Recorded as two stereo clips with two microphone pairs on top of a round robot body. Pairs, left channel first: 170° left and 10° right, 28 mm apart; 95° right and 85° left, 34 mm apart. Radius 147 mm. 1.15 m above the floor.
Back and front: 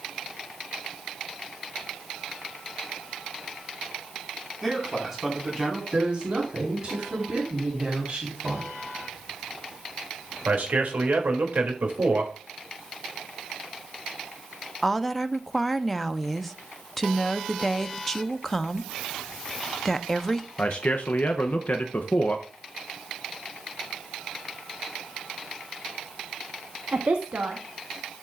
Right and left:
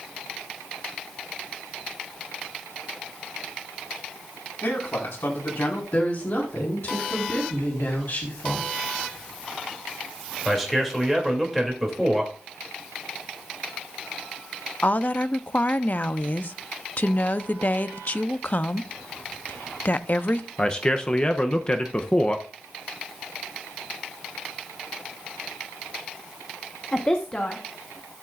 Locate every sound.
4.6 s a man speaking: 100° right, 4.5 m; by 5.8 s 85° right, 4.5 m
5.9 s a woman speaking: 55° right, 4 m
10.4 s a man speaking: straight ahead, 2.5 m
14.8 s a woman speaking: 100° right, 0.8 m
20.6 s a man speaking: 160° right, 0.6 m
26.9 s a woman speaking: 30° right, 1.2 m